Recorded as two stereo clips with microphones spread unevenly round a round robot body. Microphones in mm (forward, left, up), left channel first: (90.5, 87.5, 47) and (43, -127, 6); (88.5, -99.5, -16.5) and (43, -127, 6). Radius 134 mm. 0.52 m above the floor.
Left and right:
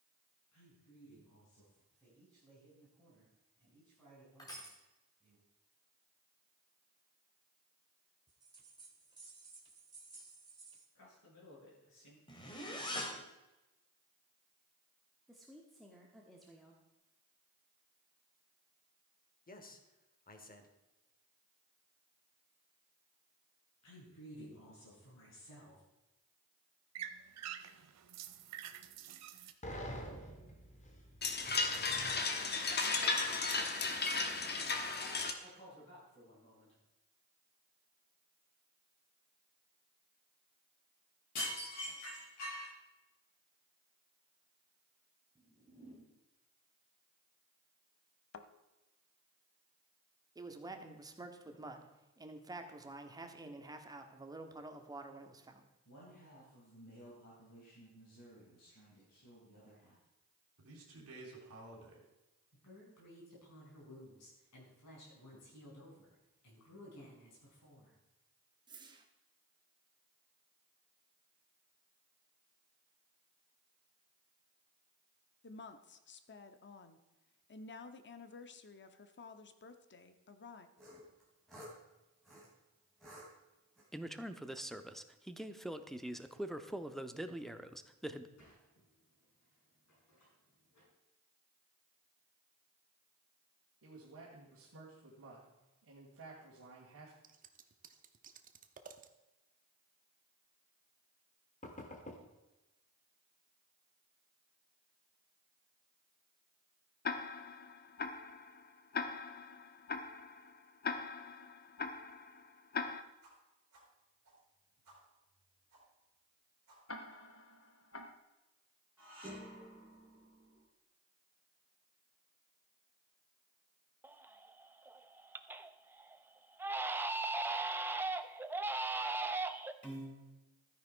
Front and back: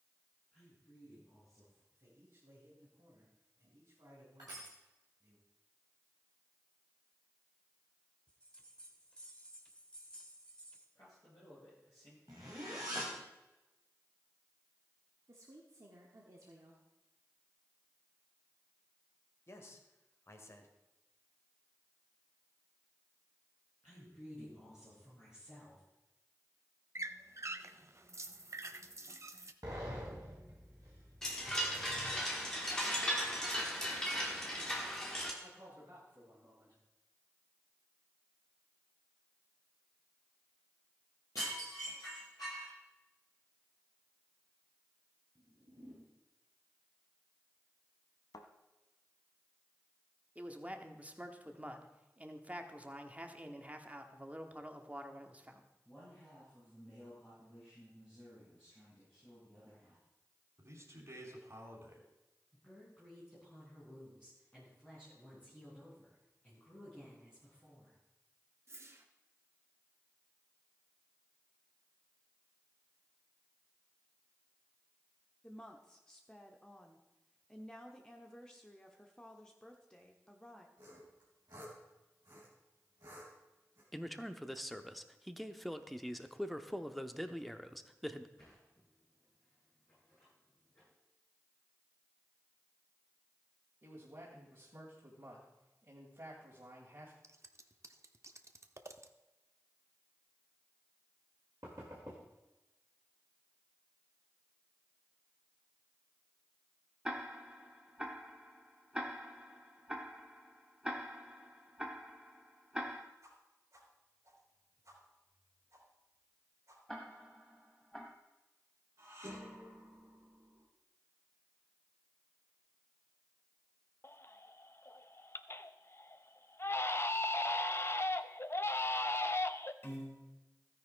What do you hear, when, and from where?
0.5 s a woman speaking: 95° left, 6 m; by 1.8 s 85° left, 5.5 m
1.9 s a man speaking: 165° left, 6 m
4.4 s crushing: 155° left, 2 m
8.3 s a bell: 35° right, 3 m
10.9 s a man speaking: 100° left, 7.5 m
12.3 s a zipper: 150° left, 1.0 m
15.3 s a woman speaking: 175° right, 1.2 m
19.5 s a man speaking: 25° left, 1.8 m
23.8 s a woman speaking: 105° left, 7 m
26.9 s a squeak: 115° right, 0.8 m
29.6 s a sliding door: 145° left, 1.1 m
31.2 s a chime: 60° left, 1.2 m
35.4 s a man speaking: 145° left, 6.5 m
41.4 s dishes clattering: 95° left, 7 m
45.4 s a whoosh: 160° left, 2.5 m
48.3 s a thud: 60° left, 0.8 m
50.4 s a man speaking: 65° right, 1.4 m
55.9 s a man speaking: 105° left, 3.5 m
60.6 s a man speaking: 125° right, 3.5 m
62.5 s a woman speaking: 110° left, 5.5 m
68.7 s a whoosh: 115° right, 1.2 m
75.4 s a woman speaking: 70° left, 1.0 m
80.8 s sawing: 170° left, 3 m
83.9 s a man speaking: 25° right, 0.9 m
88.4 s a sliding door: 75° left, 7.5 m
93.8 s a man speaking: 115° right, 2.5 m
97.2 s scissors: 110° right, 0.9 m
101.6 s knocking: 140° left, 1.3 m
107.0 s ticking: 105° left, 0.7 m
113.2 s a whoosh: 130° right, 4 m
116.9 s ticking: 120° left, 0.8 m
119.0 s dishes clattering: 175° left, 4.5 m
124.0 s a baby crying: 20° right, 0.7 m
129.8 s a piano: 10° right, 4.5 m